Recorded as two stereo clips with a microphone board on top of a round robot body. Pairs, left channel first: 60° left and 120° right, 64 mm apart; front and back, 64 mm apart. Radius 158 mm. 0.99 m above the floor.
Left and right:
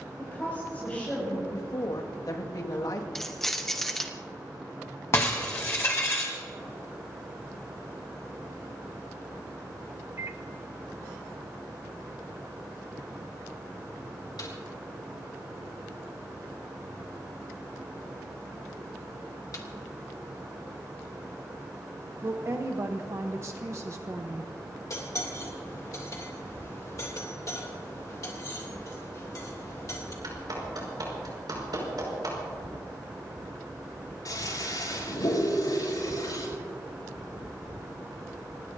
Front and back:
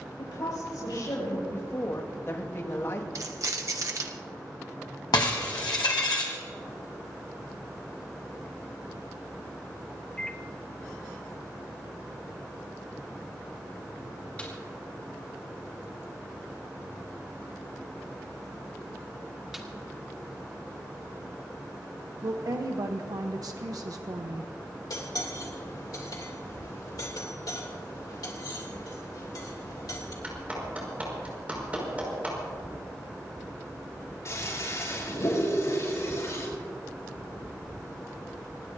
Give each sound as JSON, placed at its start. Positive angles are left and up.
{"t": 0.2, "sound": "a woman speaking", "azimuth_deg": 0, "distance_m": 6.5}
{"t": 1.5, "sound": "a woman speaking", "azimuth_deg": 45, "distance_m": 2.0}
{"t": 3.1, "sound": "keys jangling", "azimuth_deg": 145, "distance_m": 1.4}
{"t": 5.1, "sound": "breaking glass", "azimuth_deg": 10, "distance_m": 1.8}
{"t": 10.2, "sound": "a microwave", "azimuth_deg": -75, "distance_m": 0.9}
{"t": 14.4, "sound": "a snare drum", "azimuth_deg": 70, "distance_m": 4.0}
{"t": 19.5, "sound": "a snare drum", "azimuth_deg": 95, "distance_m": 1.7}
{"t": 22.2, "sound": "a woman speaking", "azimuth_deg": -160, "distance_m": 1.0}
{"t": 24.9, "sound": "cutlery clinking", "azimuth_deg": 25, "distance_m": 3.0}
{"t": 30.2, "sound": "a clap", "azimuth_deg": -110, "distance_m": 5.5}
{"t": 34.2, "sound": "a toilet flushing", "azimuth_deg": 45, "distance_m": 8.0}